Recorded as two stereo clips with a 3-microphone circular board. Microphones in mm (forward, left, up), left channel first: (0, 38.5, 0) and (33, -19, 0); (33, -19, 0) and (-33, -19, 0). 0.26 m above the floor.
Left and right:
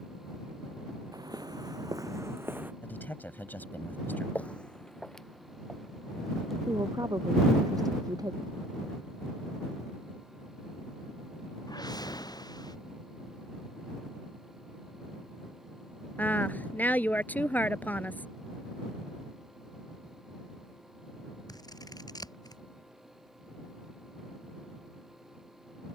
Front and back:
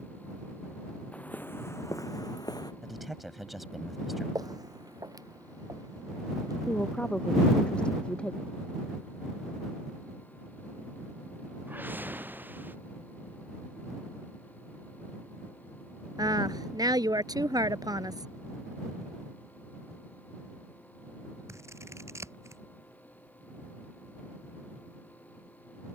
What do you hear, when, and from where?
1.1 s footsteps: 70° right; by 2.7 s 5° left
2.8 s a man speaking: 95° left
4.3 s footsteps: 175° right; by 7.2 s 150° right
6.7 s a woman speaking: 75° right
11.7 s a whoosh: 120° left
16.2 s a woman speaking: 175° right
21.5 s scissors: 135° left